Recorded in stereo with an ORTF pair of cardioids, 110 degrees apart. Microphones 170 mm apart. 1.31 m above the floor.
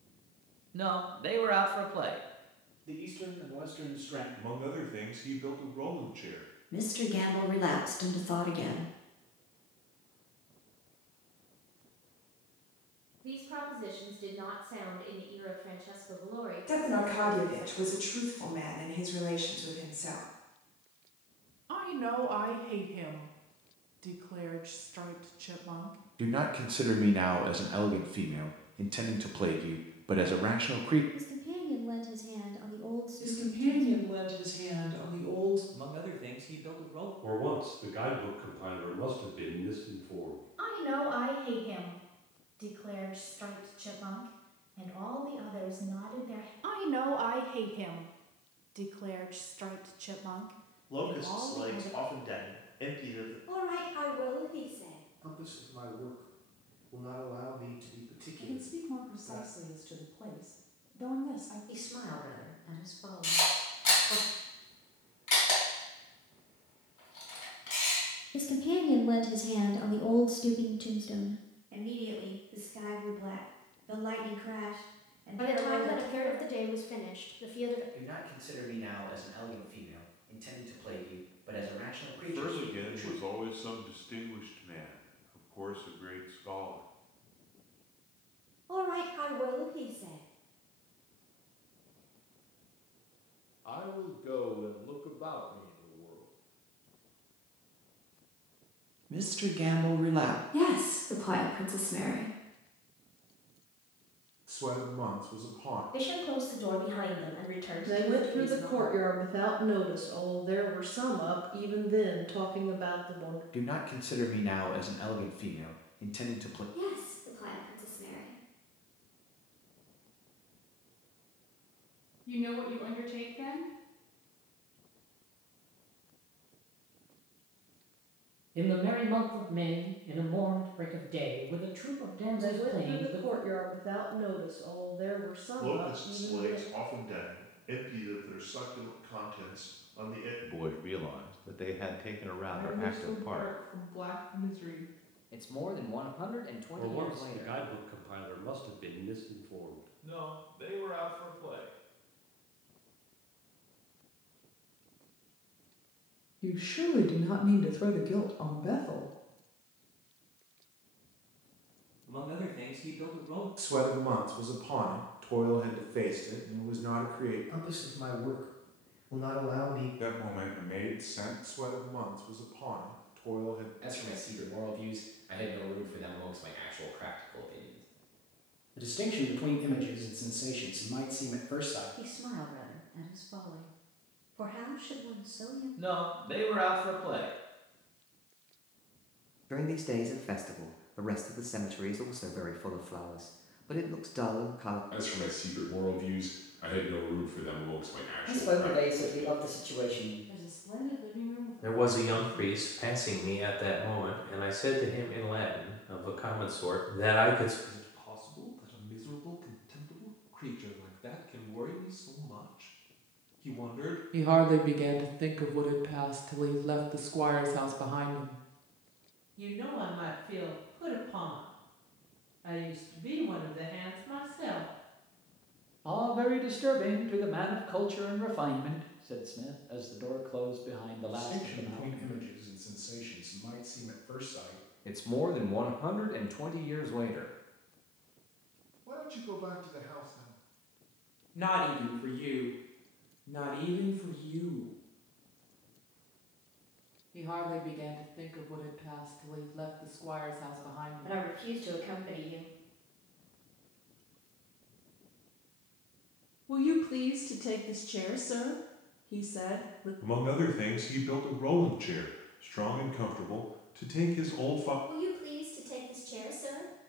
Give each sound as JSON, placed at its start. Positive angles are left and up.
{"t": 0.7, "sound": "a man speaking", "azimuth_deg": -55, "distance_m": 0.5}
{"t": 2.9, "sound": "a man speaking", "azimuth_deg": -55, "distance_m": 1.4}
{"t": 4.4, "sound": "a man speaking", "azimuth_deg": -50, "distance_m": 1.0}
{"t": 6.7, "sound": "a woman speaking", "azimuth_deg": 70, "distance_m": 0.9}
{"t": 13.2, "sound": "a woman speaking", "azimuth_deg": -70, "distance_m": 1.0}
{"t": 16.7, "sound": "a woman speaking", "azimuth_deg": 45, "distance_m": 1.8}
{"t": 21.7, "sound": "a woman speaking", "azimuth_deg": -65, "distance_m": 0.5}
{"t": 26.2, "sound": "a man speaking", "azimuth_deg": -30, "distance_m": 0.6}
{"t": 31.1, "sound": "a woman speaking", "azimuth_deg": -20, "distance_m": 0.7}
{"t": 33.2, "sound": "a woman speaking", "azimuth_deg": -55, "distance_m": 1.5}
{"t": 35.7, "sound": "a man speaking", "azimuth_deg": -40, "distance_m": 0.8}
{"t": 37.2, "sound": "a man speaking", "azimuth_deg": -65, "distance_m": 1.3}
{"t": 40.6, "sound": "a woman speaking", "azimuth_deg": -10, "distance_m": 1.2}
{"t": 46.6, "sound": "a woman speaking", "azimuth_deg": -50, "distance_m": 0.6}
{"t": 50.9, "sound": "a man speaking", "azimuth_deg": 25, "distance_m": 1.1}
{"t": 53.5, "sound": "a woman speaking", "azimuth_deg": 55, "distance_m": 1.5}
{"t": 55.2, "sound": "a man speaking", "azimuth_deg": -25, "distance_m": 1.1}
{"t": 58.4, "sound": "a woman speaking", "azimuth_deg": 10, "distance_m": 0.9}
{"t": 61.7, "sound": "a woman speaking", "azimuth_deg": 20, "distance_m": 1.3}
{"t": 63.2, "sound": "a camera shutter", "azimuth_deg": 45, "distance_m": 1.8}
{"t": 68.3, "sound": "a woman speaking", "azimuth_deg": 30, "distance_m": 0.7}
{"t": 71.7, "sound": "a woman speaking", "azimuth_deg": -60, "distance_m": 1.2}
{"t": 75.4, "sound": "a woman speaking", "azimuth_deg": 45, "distance_m": 0.9}
{"t": 77.9, "sound": "a man speaking", "azimuth_deg": -55, "distance_m": 1.6}
{"t": 82.2, "sound": "a man speaking", "azimuth_deg": 10, "distance_m": 0.8}
{"t": 88.7, "sound": "a woman speaking", "azimuth_deg": -20, "distance_m": 0.6}
{"t": 93.7, "sound": "a man speaking", "azimuth_deg": 55, "distance_m": 0.6}
{"t": 99.1, "sound": "a woman speaking", "azimuth_deg": -35, "distance_m": 0.6}
{"t": 100.5, "sound": "a woman speaking", "azimuth_deg": 10, "distance_m": 1.2}
{"t": 104.5, "sound": "a man speaking", "azimuth_deg": -35, "distance_m": 0.7}
{"t": 105.9, "sound": "a woman speaking", "azimuth_deg": 20, "distance_m": 1.4}
{"t": 107.9, "sound": "a woman speaking", "azimuth_deg": -55, "distance_m": 1.0}
{"t": 113.5, "sound": "a man speaking", "azimuth_deg": 35, "distance_m": 0.6}
{"t": 116.7, "sound": "a woman speaking", "azimuth_deg": 50, "distance_m": 1.7}
{"t": 122.3, "sound": "a woman speaking", "azimuth_deg": 45, "distance_m": 1.2}
{"t": 128.6, "sound": "a man speaking", "azimuth_deg": -60, "distance_m": 0.8}
{"t": 132.4, "sound": "a woman speaking", "azimuth_deg": -65, "distance_m": 0.5}
{"t": 135.6, "sound": "a man speaking", "azimuth_deg": -55, "distance_m": 1.0}
{"t": 140.4, "sound": "a man speaking", "azimuth_deg": 5, "distance_m": 0.6}
{"t": 142.5, "sound": "a woman speaking", "azimuth_deg": 65, "distance_m": 1.1}
{"t": 145.3, "sound": "a man speaking", "azimuth_deg": 30, "distance_m": 0.6}
{"t": 146.8, "sound": "a man speaking", "azimuth_deg": -70, "distance_m": 0.7}
{"t": 150.0, "sound": "a man speaking", "azimuth_deg": -55, "distance_m": 1.6}
{"t": 156.4, "sound": "a woman speaking", "azimuth_deg": 25, "distance_m": 0.7}
{"t": 162.1, "sound": "a man speaking", "azimuth_deg": -45, "distance_m": 1.8}
{"t": 163.6, "sound": "a man speaking", "azimuth_deg": -70, "distance_m": 0.9}
{"t": 167.5, "sound": "a man speaking", "azimuth_deg": 70, "distance_m": 1.7}
{"t": 170.0, "sound": "a man speaking", "azimuth_deg": 40, "distance_m": 0.9}
{"t": 171.4, "sound": "a man speaking", "azimuth_deg": -60, "distance_m": 0.9}
{"t": 173.8, "sound": "a man speaking", "azimuth_deg": -55, "distance_m": 1.6}
{"t": 178.8, "sound": "a man speaking", "azimuth_deg": 30, "distance_m": 1.1}
{"t": 182.0, "sound": "a woman speaking", "azimuth_deg": -55, "distance_m": 0.6}
{"t": 185.8, "sound": "a man speaking", "azimuth_deg": -5, "distance_m": 0.8}
{"t": 189.5, "sound": "a man speaking", "azimuth_deg": 5, "distance_m": 0.5}
{"t": 194.9, "sound": "a man speaking", "azimuth_deg": 50, "distance_m": 1.9}
{"t": 198.3, "sound": "a man speaking", "azimuth_deg": 35, "distance_m": 1.5}
{"t": 200.3, "sound": "a woman speaking", "azimuth_deg": 65, "distance_m": 1.1}
{"t": 201.6, "sound": "a man speaking", "azimuth_deg": 20, "distance_m": 1.1}
{"t": 207.7, "sound": "a man speaking", "azimuth_deg": 25, "distance_m": 0.7}
{"t": 214.1, "sound": "a woman speaking", "azimuth_deg": -70, "distance_m": 0.7}
{"t": 219.4, "sound": "a woman speaking", "azimuth_deg": -65, "distance_m": 1.0}
{"t": 225.8, "sound": "a man speaking", "azimuth_deg": -5, "distance_m": 0.9}
{"t": 231.1, "sound": "a man speaking", "azimuth_deg": 70, "distance_m": 1.6}
{"t": 234.8, "sound": "a man speaking", "azimuth_deg": 20, "distance_m": 0.6}
{"t": 238.9, "sound": "a man speaking", "azimuth_deg": -55, "distance_m": 0.8}
{"t": 241.3, "sound": "a woman speaking", "azimuth_deg": 55, "distance_m": 1.1}
{"t": 247.1, "sound": "a woman speaking", "azimuth_deg": 10, "distance_m": 0.9}
{"t": 251.0, "sound": "a woman speaking", "azimuth_deg": -35, "distance_m": 1.3}
{"t": 256.5, "sound": "a woman speaking", "azimuth_deg": 70, "distance_m": 0.5}
{"t": 260.0, "sound": "a man speaking", "azimuth_deg": 60, "distance_m": 0.9}
{"t": 264.9, "sound": "a woman speaking", "azimuth_deg": -30, "distance_m": 1.3}